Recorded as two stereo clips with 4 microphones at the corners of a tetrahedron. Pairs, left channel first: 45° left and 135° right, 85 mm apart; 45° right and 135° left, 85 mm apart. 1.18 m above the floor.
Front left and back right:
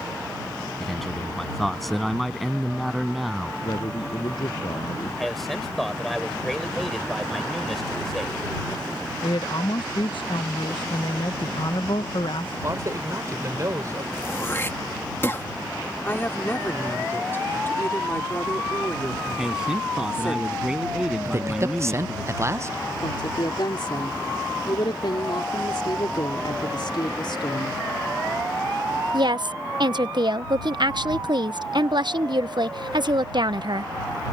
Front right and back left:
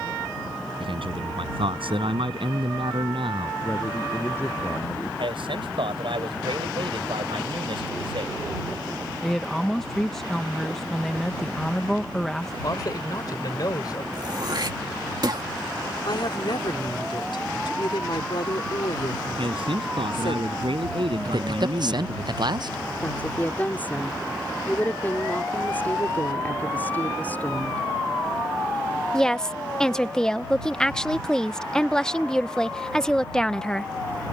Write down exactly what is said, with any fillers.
Eventually, my thoughts that I might end the matter now, whether the image was gone. I have since thought that I was greatly aided by my newness to this age. They had almost reached Elmhurst when they met the Honorable Horace Walter Ignatic Mendoza. I have never known it, either my brother or you. I have since thought that I was greatly aided by my newness. They picked up the scent at last? Once if he had done so, he would have been locking the stable door after the steed was stolen. Yes, answered Theo, looking actually pleased and blushing beautifully as he looked down at her.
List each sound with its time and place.
0.8 s a man speaking: 130° left; by 3.5 s 135° left
3.6 s a man speaking: 20° left
5.2 s a man speaking: 130° left
9.2 s a woman speaking: 40° left
12.6 s a man speaking: 85° right
14.1 s throat clearing: 105° left
16.1 s a woman speaking: 20° right
19.4 s a man speaking: 140° left
21.2 s a man speaking: 170° left
23.0 s a woman speaking: 25° left
29.1 s a woman speaking: 125° right